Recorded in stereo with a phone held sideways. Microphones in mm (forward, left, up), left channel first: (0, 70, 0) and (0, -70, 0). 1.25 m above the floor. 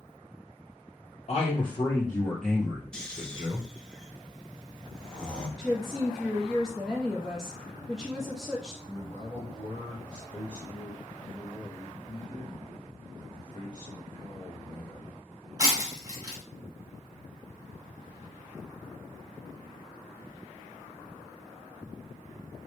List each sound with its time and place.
1.3 s a man speaking: 50° left (ahead or behind), 1.0 m; by 3.7 s 30° right (ahead or behind), 1.2 m
2.9 s snoring: 5° left (ahead or behind), 0.6 m
5.6 s a woman speaking: centre (ahead or behind), 0.6 m
8.8 s a man speaking: 25° left (ahead or behind), 1.6 m
15.6 s breaking glass: 25° right (ahead or behind), 0.9 m